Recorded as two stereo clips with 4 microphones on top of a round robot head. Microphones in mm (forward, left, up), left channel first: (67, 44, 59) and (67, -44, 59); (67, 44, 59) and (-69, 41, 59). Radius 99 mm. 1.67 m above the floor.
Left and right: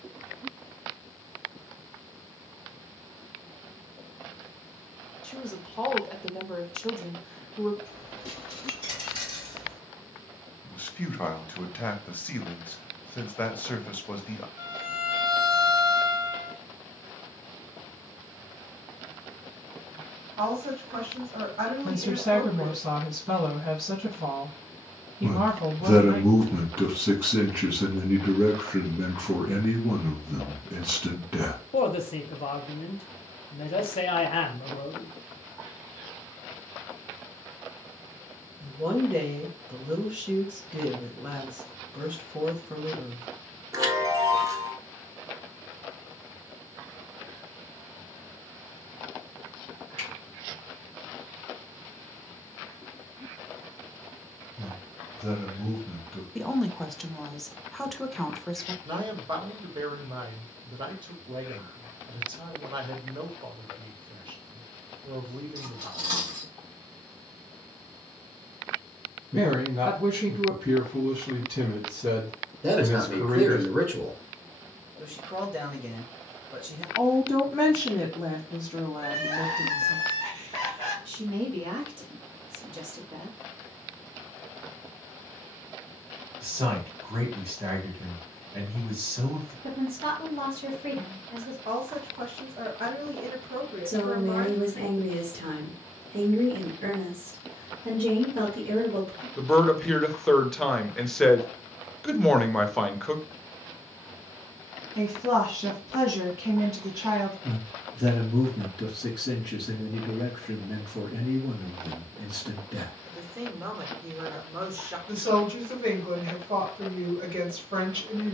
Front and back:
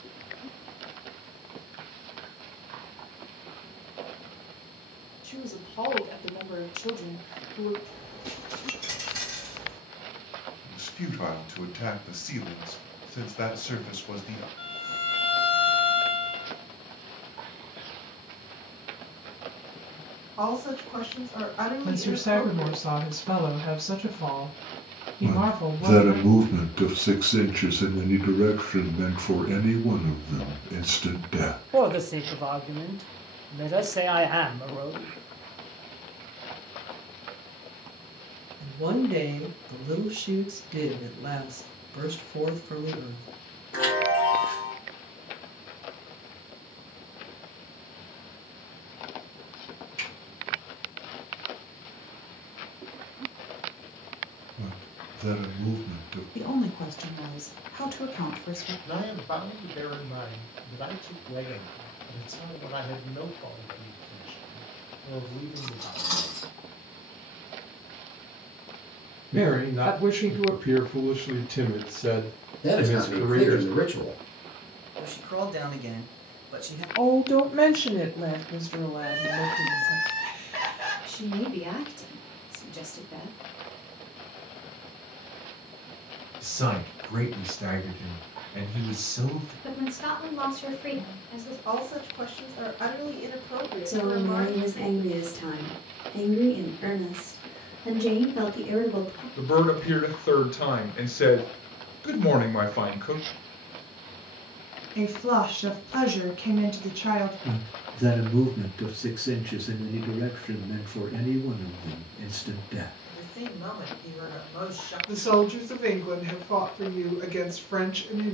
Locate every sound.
5.2 s a woman speaking: 15° left, 0.7 m
7.8 s a dropped coin: 145° right, 2.5 m
10.6 s a man speaking: 20° left, 0.7 m
14.6 s a violin: 115° right, 2 m
20.4 s a woman speaking: 105° right, 1.9 m
21.8 s a woman speaking: 155° right, 1.3 m
25.2 s a man speaking: 160° right, 1.1 m
31.7 s a woman speaking: 115° left, 0.5 m
38.6 s a woman speaking: 165° right, 0.7 m
43.7 s a chime: 35° right, 0.9 m
50.0 s a finger snap: 105° right, 1.4 m
54.6 s a man speaking: straight behind, 0.6 m
56.4 s a woman speaking: straight ahead, 0.6 m
58.9 s a man speaking: 55° right, 1.0 m
65.5 s cutlery clinking: 70° right, 1.4 m
69.3 s a man speaking: 155° right, 1.0 m
72.6 s a man speaking: 20° right, 1.0 m
75.0 s a man speaking: 170° right, 0.7 m
77.0 s a woman speaking: 145° right, 1.9 m
79.0 s crying: 110° right, 2 m
81.0 s a woman speaking: 95° right, 0.9 m
86.4 s a man speaking: 130° right, 2 m
89.6 s a woman speaking: 105° right, 2.5 m
91.7 s a woman speaking: 125° right, 0.9 m
93.8 s a woman speaking: 90° right, 1.2 m
99.4 s a man speaking: 5° left, 0.6 m
105.0 s a woman speaking: 160° right, 1.2 m
107.4 s a man speaking: 140° right, 1.6 m
113.1 s a woman speaking: 25° right, 0.9 m
115.1 s a woman speaking: 135° right, 2 m